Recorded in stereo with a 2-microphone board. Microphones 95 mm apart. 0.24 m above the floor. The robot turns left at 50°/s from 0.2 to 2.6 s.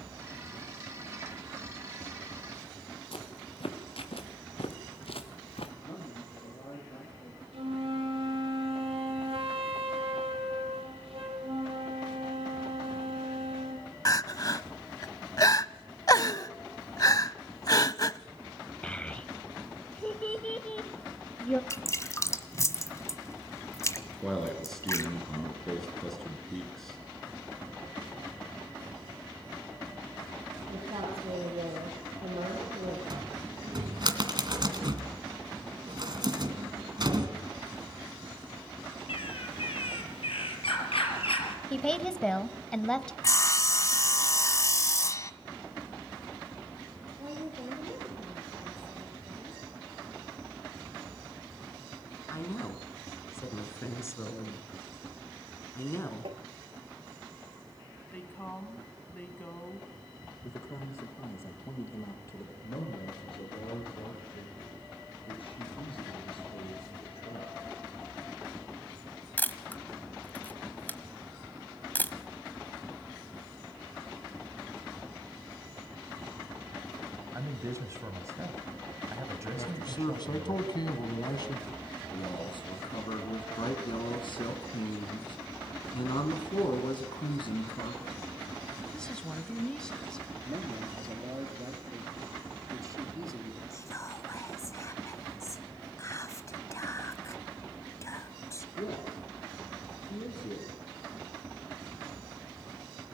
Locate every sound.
3.1 s footsteps: 70° left (ahead or behind), 3.5 m; by 5.7 s 85° left, 2.5 m
5.8 s a man speaking: 55° left (ahead or behind), 9.5 m
7.5 s a flute: 85° right, 4 m
14.1 s crying: 40° left (ahead or behind), 0.5 m
18.8 s a child speaking: 15° left (ahead or behind), 0.5 m
21.7 s dripping: 35° left (ahead or behind), 1.3 m
24.1 s a man speaking: 5° left (ahead or behind), 3 m
30.7 s a woman speaking: 80° right, 8 m
33.1 s a cupboard door: 50° right (ahead or behind), 2.5 m
39.1 s a bird: 75° left (ahead or behind), 3.5 m
41.7 s a woman speaking: 10° left (ahead or behind), 0.9 m
43.2 s sawing: 35° left (ahead or behind), 0.7 m
47.2 s a woman speaking: 30° right (ahead or behind), 5 m
52.3 s a woman speaking: 30° left (ahead or behind), 3 m
56.2 s tapping: 75° right (ahead or behind), 1.1 m
58.1 s a woman speaking: 20° left (ahead or behind), 2.0 m
60.4 s a man speaking: 35° left (ahead or behind), 6.5 m
62.6 s a man speaking: 70° left (ahead or behind), 4.5 m
69.4 s a camera shutter: 20° left (ahead or behind), 1.5 m
77.3 s a man speaking: 30° right (ahead or behind), 1.8 m
79.6 s a man speaking: 50° left (ahead or behind), 2.5 m
82.1 s a man speaking: 60° left (ahead or behind), 3 m
88.9 s a woman speaking: 10° left (ahead or behind), 1.1 m
90.4 s a man speaking: 40° right (ahead or behind), 4.5 m
93.7 s whispering: 35° left (ahead or behind), 1.1 m
98.8 s a man speaking: 45° left (ahead or behind), 4 m